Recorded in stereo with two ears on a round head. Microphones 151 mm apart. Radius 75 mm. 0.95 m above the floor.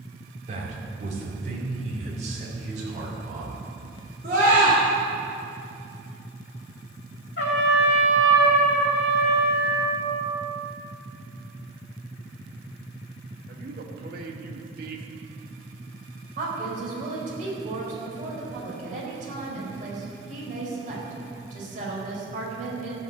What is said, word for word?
That was the thing he had set his heart on. Ah! Have you the blade, you thief? Hopkins is willing to be forced before the public at any time and place he may select to settle this argument in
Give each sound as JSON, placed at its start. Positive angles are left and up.
{"t": 0.5, "sound": "a man speaking", "side_deg": -45, "distance_m": 3.0}
{"t": 4.2, "sound": "a scream", "side_deg": -50, "distance_m": 4.0}
{"t": 7.4, "sound": "a trumpet", "side_deg": 70, "distance_m": 2.5}
{"t": 13.5, "sound": "a man speaking", "side_deg": -55, "distance_m": 1.9}
{"t": 16.4, "sound": "a woman speaking", "side_deg": -50, "distance_m": 4.5}